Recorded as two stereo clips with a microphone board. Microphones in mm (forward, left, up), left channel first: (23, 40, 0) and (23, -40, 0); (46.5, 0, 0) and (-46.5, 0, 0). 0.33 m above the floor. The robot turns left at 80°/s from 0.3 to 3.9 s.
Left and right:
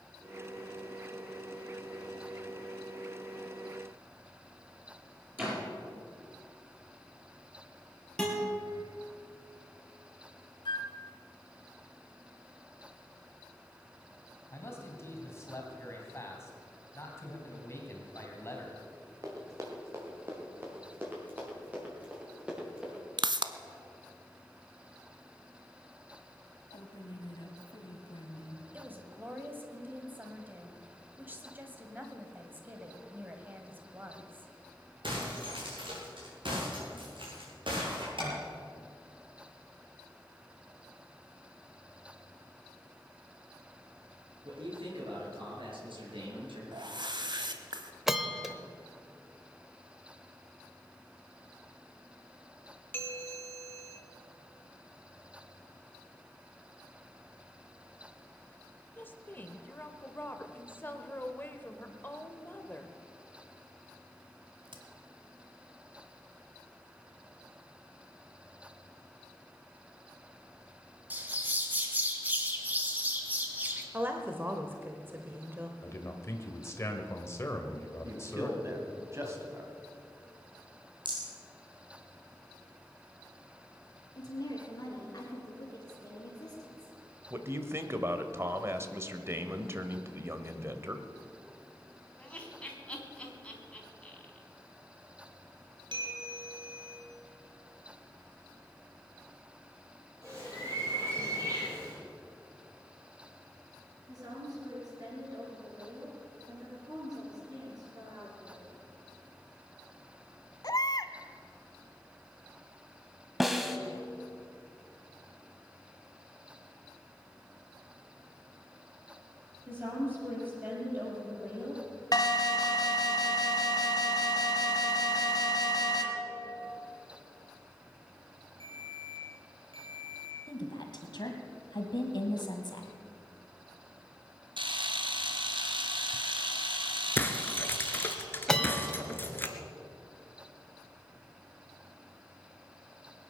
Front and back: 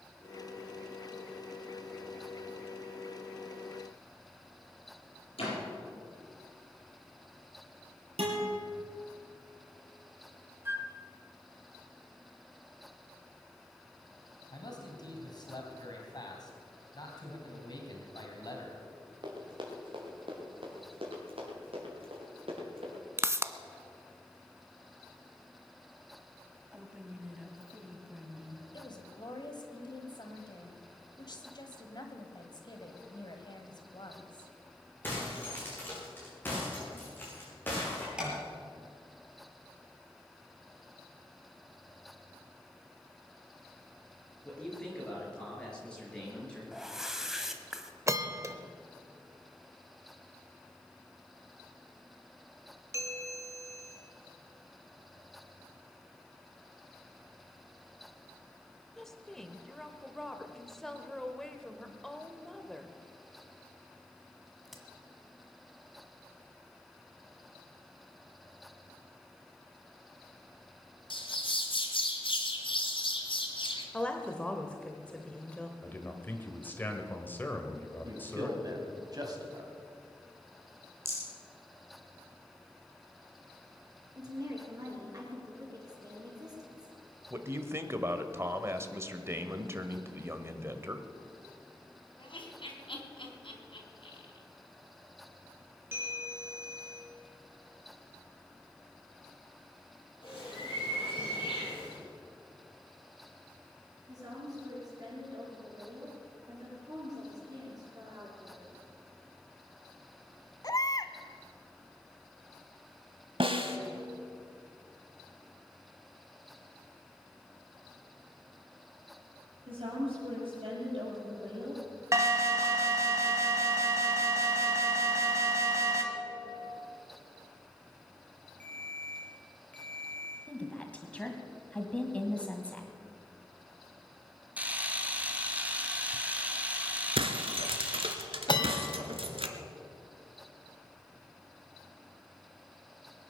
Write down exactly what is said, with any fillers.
I must indeed have slept very fast, not to have been awakened by your letter. It was a glorious Indian summer day, which suggested nothing of Thanksgiving, near at hand as it was. What do you think about it, Tom? Asked Mister Damon, turned back. Just think, your Uncle Robert can sell her away from her own mother. Alas is always good, said the angel. I did not think you would stand upon the ceremony about it, sir. Go there, just there. In American money, I think the wicked stay in existence. What do you think about it, Tom? Asked Mister Damon, turning to the young inventor. His arms were extended over the wheel. Think of that, teacher. I've been in the sunset.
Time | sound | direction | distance
5.4 | a door slam | 20° right | 7 m
8.2 | a guitar | 175° left | 4 m
10.7 | a flute | 110° left | 1.1 m
14.5 | a man speaking | 35° left | 3 m
19.2 | running footsteps | 140° right | 3.5 m
23.2 | a pop | 115° right | 0.6 m
26.7 | a woman speaking | 100° left | 2.0 m
28.7 | a woman speaking | 25° right | 1.9 m
35.0 | breaking glass | 70° right | 7 m
38.2 | tapping | 100° right | 7 m
44.4 | a man speaking | 80° right | 5 m
46.7 | a whoosh | 95° right | 1.2 m
48.1 | a bell | 170° right | 1.0 m
52.9 | a bell | 140° left | 1.6 m
59.0 | a woman speaking | 80° left | 1.1 m
64.7 | a crack | 90° right | 1.7 m
71.1 | a bird | 20° right | 2.0 m
73.9 | a woman speaking | 65° right | 1.0 m
75.8 | a man speaking | 55° left | 1.3 m
78.0 | a man speaking | 140° right | 2.5 m
81.0 | a rattle | 115° right | 4.5 m
84.2 | a woman speaking | 130° left | 4.5 m
87.3 | a man speaking | 130° right | 1.1 m
92.2 | laughter | 15° left | 3 m
95.9 | a bell | 115° right | 3 m
100.2 | a bird | 40° right | 6.5 m
104.1 | a woman speaking | 130° right | 6.5 m
110.6 | a baby crying | 50° left | 0.8 m
113.4 | a snare drum | 175° right | 1.2 m
119.7 | a woman speaking | 155° right | 7.5 m
122.1 | an alarm | 125° left | 1.7 m
128.6 | a ringtone | 75° right | 2 m
130.5 | a woman speaking | 75° left | 2 m
134.6 | a camera shutter | 105° right | 1.4 m
137.2 | breaking glass | 155° left | 1.0 m
138.5 | a bell | 10° left | 2.5 m